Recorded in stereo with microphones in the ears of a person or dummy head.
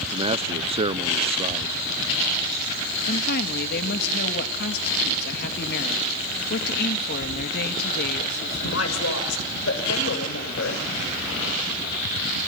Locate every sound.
0.1 s a man speaking: 30° right (ahead or behind), 0.6 m
3.1 s a woman speaking: 55° left (ahead or behind), 2 m
8.6 s a woman speaking: 90° left, 6.5 m